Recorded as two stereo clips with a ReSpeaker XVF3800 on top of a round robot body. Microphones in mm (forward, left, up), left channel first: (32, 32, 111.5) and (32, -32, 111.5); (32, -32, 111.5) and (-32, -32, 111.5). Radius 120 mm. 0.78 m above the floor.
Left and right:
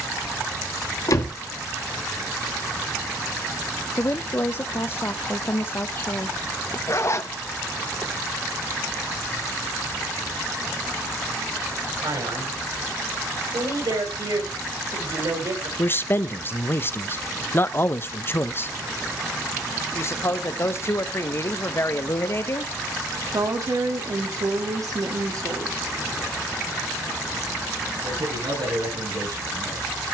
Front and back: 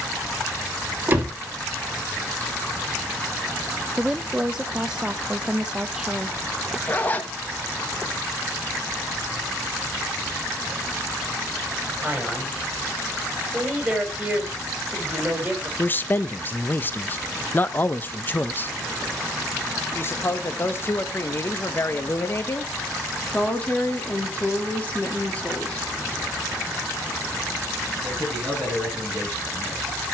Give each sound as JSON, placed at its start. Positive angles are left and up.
{"t": 1.1, "sound": "a door slam", "azimuth_deg": 120, "distance_m": 1.7}
{"t": 4.0, "sound": "a woman speaking", "azimuth_deg": 110, "distance_m": 0.5}
{"t": 6.9, "sound": "a zipper", "azimuth_deg": 60, "distance_m": 1.3}
{"t": 12.0, "sound": "a man speaking", "azimuth_deg": -100, "distance_m": 5.0}
{"t": 15.8, "sound": "a man speaking", "azimuth_deg": 50, "distance_m": 0.8}
{"t": 19.9, "sound": "a man speaking", "azimuth_deg": 50, "distance_m": 1.0}
{"t": 23.3, "sound": "a woman speaking", "azimuth_deg": -65, "distance_m": 2.0}
{"t": 28.0, "sound": "a man speaking", "azimuth_deg": -75, "distance_m": 8.5}